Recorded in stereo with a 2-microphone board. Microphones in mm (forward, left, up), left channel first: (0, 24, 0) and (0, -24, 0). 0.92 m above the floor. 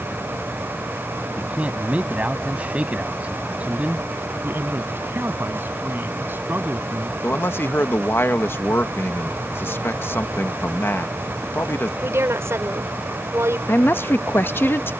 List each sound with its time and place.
1.4 s a man speaking: 25° right (ahead or behind)
4.4 s a man speaking: 45° right (ahead or behind)
7.2 s a man speaking: 50° left (ahead or behind)
12.0 s a woman speaking: 65° right (ahead or behind)
13.7 s a woman speaking: 50° left (ahead or behind)